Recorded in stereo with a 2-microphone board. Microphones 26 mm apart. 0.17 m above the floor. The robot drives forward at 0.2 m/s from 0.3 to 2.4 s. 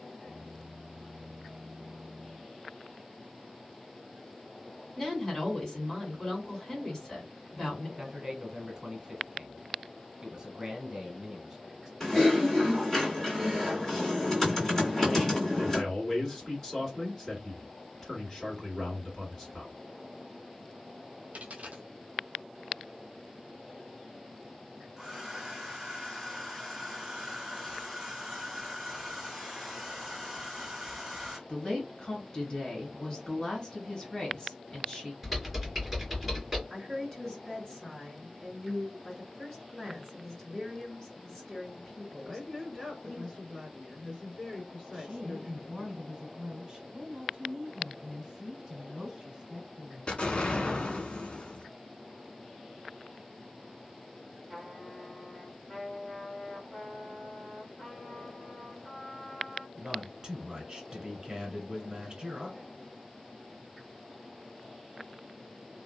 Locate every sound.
5.0 s a woman speaking: 25° left (ahead or behind), 1.5 m
8.0 s a man speaking: 25° right (ahead or behind), 1.3 m
12.0 s typing on a keyboard: 15° left (ahead or behind), 2 m
15.6 s a man speaking: 10° left (ahead or behind), 2 m
21.3 s a dropped coin: 70° right (ahead or behind), 0.6 m
25.0 s a hair dryer: centre (ahead or behind), 2 m
31.5 s a woman speaking: 30° left (ahead or behind), 1.6 m
35.2 s typing on a keyboard: centre (ahead or behind), 1.7 m
36.7 s a woman speaking: 25° left (ahead or behind), 1.9 m
42.2 s a woman speaking: centre (ahead or behind), 2 m
44.9 s a woman speaking: 35° right (ahead or behind), 1.2 m
50.1 s an explosion: 45° left (ahead or behind), 0.8 m
54.5 s a trumpet: 20° left (ahead or behind), 2.0 m
59.8 s a man speaking: 25° right (ahead or behind), 1.3 m